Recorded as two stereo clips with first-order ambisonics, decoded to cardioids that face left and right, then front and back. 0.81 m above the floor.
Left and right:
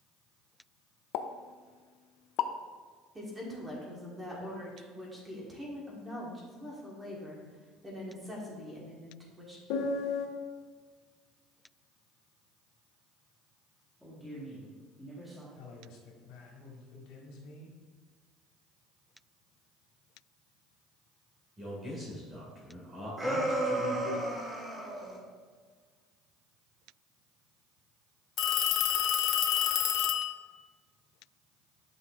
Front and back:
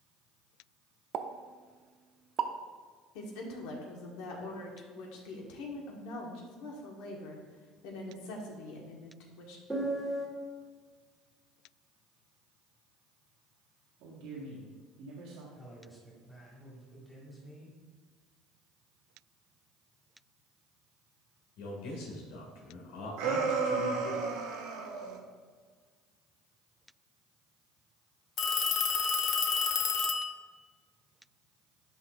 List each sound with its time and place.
1.1 s a pop: 125° left, 0.5 m
3.1 s a woman speaking: 10° right, 1.7 m
9.7 s a piano: 95° left, 1.3 m
14.0 s a man speaking: 175° right, 1.8 m
15.6 s a man speaking: 90° left, 2.5 m
21.6 s a man speaking: 15° right, 2.5 m
23.2 s a shout: 170° right, 1.7 m
28.4 s a phone ringing: 45° left, 0.6 m